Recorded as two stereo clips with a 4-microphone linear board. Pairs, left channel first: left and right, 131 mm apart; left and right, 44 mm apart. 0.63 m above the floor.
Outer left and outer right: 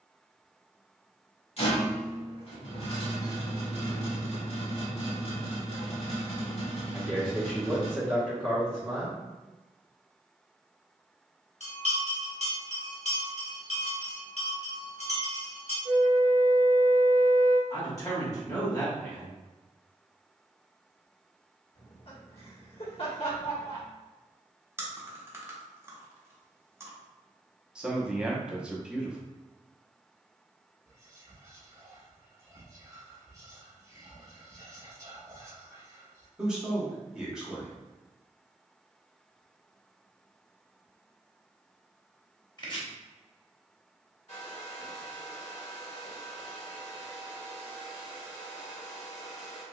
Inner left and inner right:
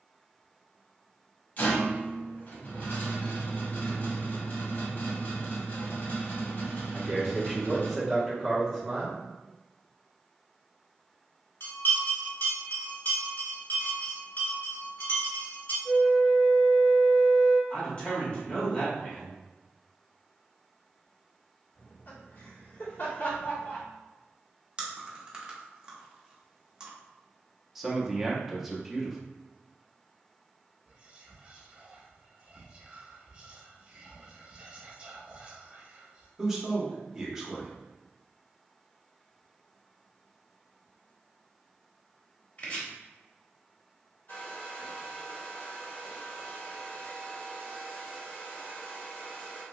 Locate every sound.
1.6 s a rattle: 45° left (ahead or behind), 0.9 m
6.9 s a man speaking: 5° left (ahead or behind), 1.2 m
11.6 s a bell: 60° left (ahead or behind), 1.6 m
15.8 s a flute: 30° right (ahead or behind), 0.7 m
17.7 s a man speaking: 25° left (ahead or behind), 1.2 m
21.8 s laughter: 50° left (ahead or behind), 1.6 m
24.8 s chewing: 20° right (ahead or behind), 0.7 m
27.8 s a man speaking: 5° right (ahead or behind), 0.7 m
30.9 s whispering: 25° right (ahead or behind), 0.6 m
36.4 s a man speaking: 5° right (ahead or behind), 1.0 m
42.6 s chopping: 35° left (ahead or behind), 0.9 m
44.3 s a hair dryer: 60° left (ahead or behind), 1.5 m